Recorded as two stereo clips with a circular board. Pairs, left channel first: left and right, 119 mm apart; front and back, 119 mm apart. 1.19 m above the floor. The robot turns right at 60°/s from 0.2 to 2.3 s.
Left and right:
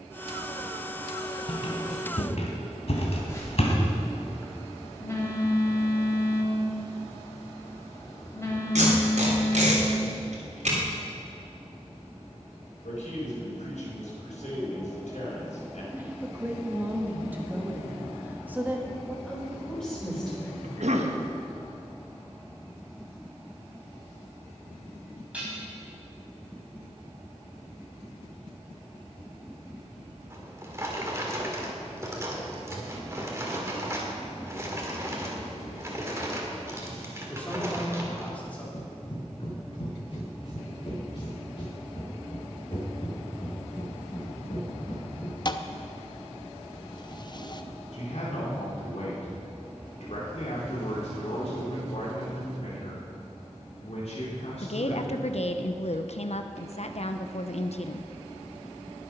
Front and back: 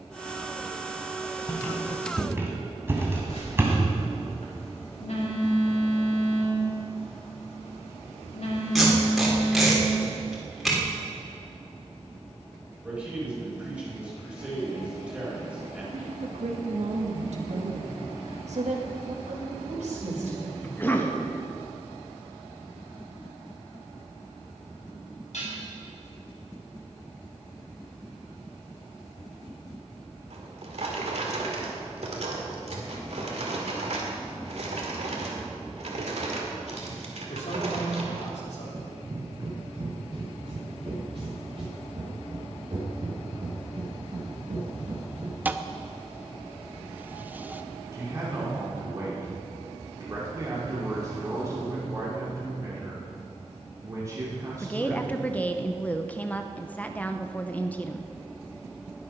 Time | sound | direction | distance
1.5 | a squeak | 60° left | 2.5 m
2.9 | a phone buzzing | 25° left | 3 m
8.8 | tape being pulled | 90° right | 3 m
12.8 | a man speaking | 100° left | 5 m
15.9 | a woman speaking | 165° right | 1.8 m
19.3 | a woman speaking | 175° left | 5 m
20.6 | a cough | 75° right | 1.5 m
25.3 | dishes clattering | 10° right | 4.5 m
30.3 | a drawer | 155° right | 2 m
37.3 | a man speaking | 10° left | 3.5 m
38.7 | running footsteps | 120° left | 3 m
45.5 | a thud | 110° left | 0.6 m
47.9 | a man speaking | 120° left | 2.5 m
54.6 | a woman speaking | 75° left | 0.7 m